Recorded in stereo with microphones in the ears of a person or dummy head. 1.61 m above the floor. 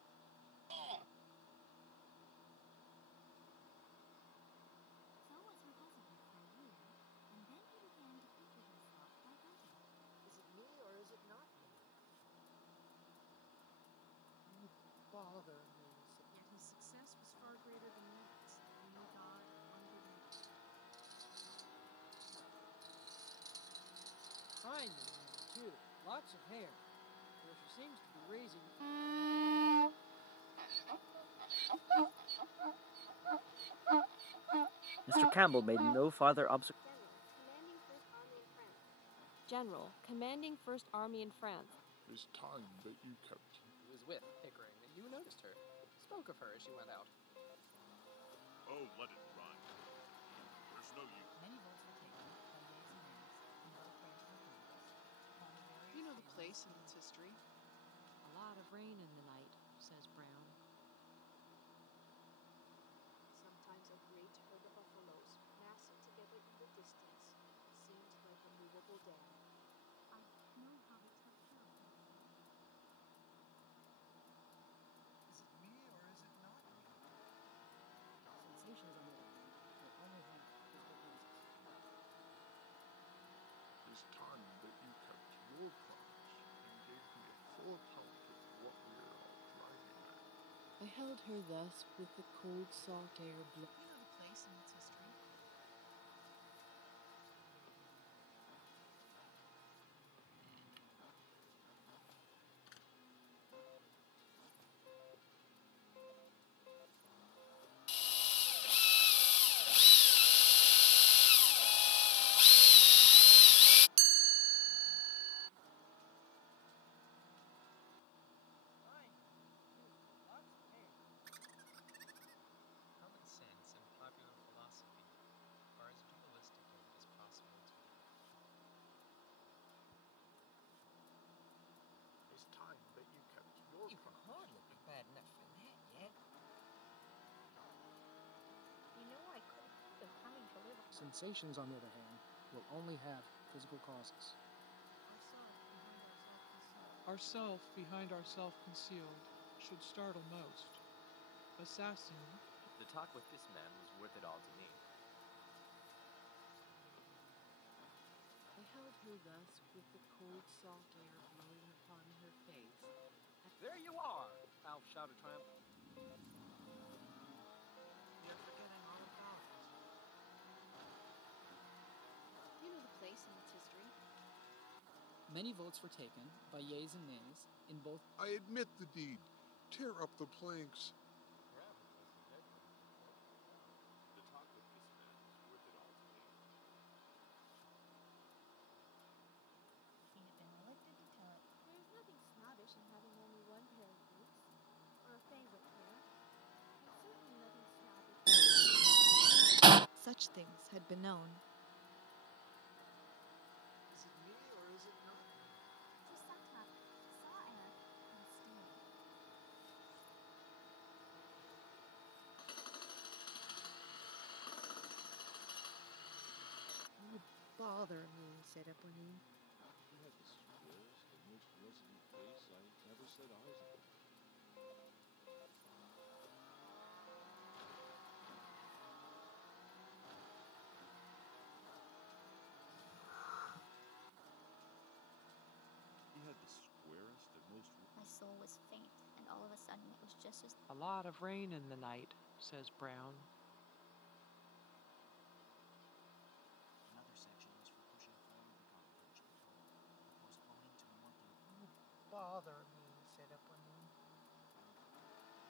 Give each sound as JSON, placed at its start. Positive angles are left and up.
{"t": 0.7, "sound": "a shout", "side_deg": -35}
{"t": 5.2, "sound": "a woman speaking", "side_deg": 30}
{"t": 10.2, "sound": "a man speaking", "side_deg": -15}
{"t": 14.5, "sound": "a woman speaking", "side_deg": 20}
{"t": 16.3, "sound": "a woman speaking", "side_deg": -70}
{"t": 20.3, "sound": "a clink", "side_deg": -15}
{"t": 24.6, "sound": "a woman speaking", "side_deg": 20}
{"t": 28.8, "sound": "a shout", "side_deg": -45}
{"t": 35.1, "sound": "a man speaking", "side_deg": -5}
{"t": 36.8, "sound": "a woman speaking", "side_deg": 65}
{"t": 39.5, "sound": "a woman speaking", "side_deg": 30}
{"t": 42.1, "sound": "a man speaking", "side_deg": -30}
{"t": 43.8, "sound": "a man speaking", "side_deg": 25}
{"t": 48.7, "sound": "a man speaking", "side_deg": 80}
{"t": 51.4, "sound": "a man speaking", "side_deg": 45}
{"t": 55.9, "sound": "a woman speaking", "side_deg": 80}
{"t": 58.2, "sound": "a woman speaking", "side_deg": -65}
{"t": 63.3, "sound": "a woman speaking", "side_deg": 90}
{"t": 70.1, "sound": "a woman speaking", "side_deg": -75}
{"t": 75.3, "sound": "a man speaking", "side_deg": 50}
{"t": 78.4, "sound": "a man speaking", "side_deg": -40}
{"t": 83.8, "sound": "a man speaking", "side_deg": -70}
{"t": 90.8, "sound": "a woman speaking", "side_deg": -35}
{"t": 93.8, "sound": "a woman speaking", "side_deg": -85}
{"t": 100.2, "sound": "a drawer", "side_deg": -50}
{"t": 102.7, "sound": "a door slam", "side_deg": 75}
{"t": 107.9, "sound": "a drill", "side_deg": 35}
{"t": 114.0, "sound": "a chime", "side_deg": -90}
{"t": 118.8, "sound": "a woman speaking", "side_deg": 45}
{"t": 121.2, "sound": "laughter", "side_deg": -60}
{"t": 123.0, "sound": "a man speaking", "side_deg": 65}
{"t": 129.9, "sound": "ticking", "side_deg": 80}
{"t": 132.3, "sound": "a man speaking", "side_deg": 80}
{"t": 133.9, "sound": "a man speaking", "side_deg": 35}
{"t": 138.9, "sound": "a woman speaking", "side_deg": 10}
{"t": 140.9, "sound": "a man speaking", "side_deg": -20}
{"t": 145.1, "sound": "a woman speaking", "side_deg": -85}
{"t": 147.1, "sound": "a woman speaking", "side_deg": 60}
{"t": 152.8, "sound": "a man speaking", "side_deg": 20}
{"t": 158.6, "sound": "a woman speaking", "side_deg": -5}
{"t": 163.6, "sound": "a man speaking", "side_deg": 10}
{"t": 165.6, "sound": "snoring", "side_deg": -20}
{"t": 168.2, "sound": "a woman speaking", "side_deg": -85}
{"t": 172.6, "sound": "a woman speaking", "side_deg": 55}
{"t": 175.3, "sound": "a man speaking", "side_deg": -25}
{"t": 178.2, "sound": "a man speaking", "side_deg": 25}
{"t": 181.5, "sound": "a man speaking", "side_deg": 70}
{"t": 184.2, "sound": "a man speaking", "side_deg": 40}
{"t": 190.2, "sound": "a woman speaking", "side_deg": -40}
{"t": 191.7, "sound": "a woman speaking", "side_deg": 15}
{"t": 198.3, "sound": "a door slam", "side_deg": -25}
{"t": 200.0, "sound": "a woman speaking", "side_deg": -65}
{"t": 203.9, "sound": "a man speaking", "side_deg": -80}
{"t": 206.1, "sound": "a woman speaking", "side_deg": -65}
{"t": 212.4, "sound": "hammering", "side_deg": 25}
{"t": 217.0, "sound": "a woman speaking", "side_deg": -50}
{"t": 219.9, "sound": "a man speaking", "side_deg": 30}
{"t": 226.6, "sound": "a trumpet", "side_deg": -55}
{"t": 232.7, "sound": "a cat meowing", "side_deg": 60}
{"t": 236.1, "sound": "a man speaking", "side_deg": -45}
{"t": 238.0, "sound": "a woman speaking", "side_deg": 60}
{"t": 240.7, "sound": "a woman speaking", "side_deg": 5}
{"t": 246.9, "sound": "a man speaking", "side_deg": 90}
{"t": 251.4, "sound": "a woman speaking", "side_deg": 0}